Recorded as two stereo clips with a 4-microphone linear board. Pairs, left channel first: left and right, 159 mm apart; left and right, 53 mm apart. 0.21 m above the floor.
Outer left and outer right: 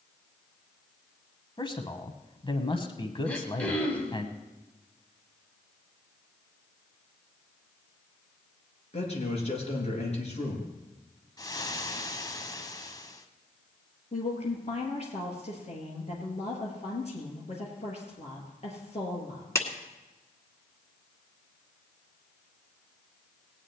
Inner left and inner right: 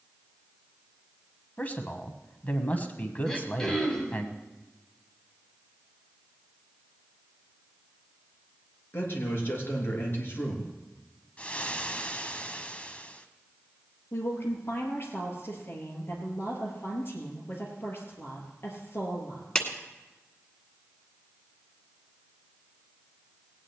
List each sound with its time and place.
1.6 s a man speaking: 30° left (ahead or behind), 1.1 m
3.3 s throat clearing: 10° left (ahead or behind), 1.8 m
8.9 s a man speaking: 40° left (ahead or behind), 3.5 m
11.4 s frying: 25° left (ahead or behind), 0.7 m
14.1 s a woman speaking: 45° left (ahead or behind), 3.5 m
19.6 s a clap: 20° left (ahead or behind), 1.5 m